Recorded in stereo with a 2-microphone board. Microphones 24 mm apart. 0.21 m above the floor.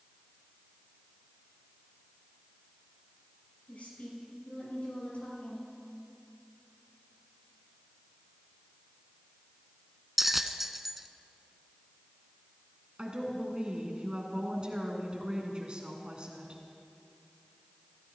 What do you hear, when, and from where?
3.7 s a woman speaking: 75° left (ahead or behind), 5.5 m
10.2 s a bell: 10° right (ahead or behind), 0.5 m
13.0 s a woman speaking: 35° right (ahead or behind), 2 m